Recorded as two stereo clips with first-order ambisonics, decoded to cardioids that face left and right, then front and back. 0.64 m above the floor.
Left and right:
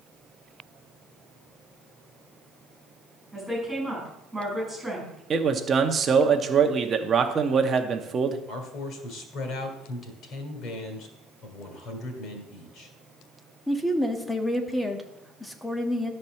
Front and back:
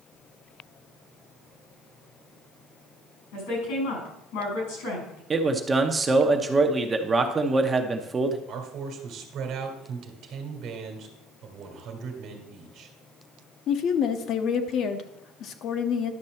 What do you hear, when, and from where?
3.3 s a woman speaking: straight ahead, 5.5 m
5.3 s a man speaking: 125° right, 0.8 m
8.5 s a man speaking: 135° left, 1.9 m
13.7 s a woman speaking: 10° left, 0.8 m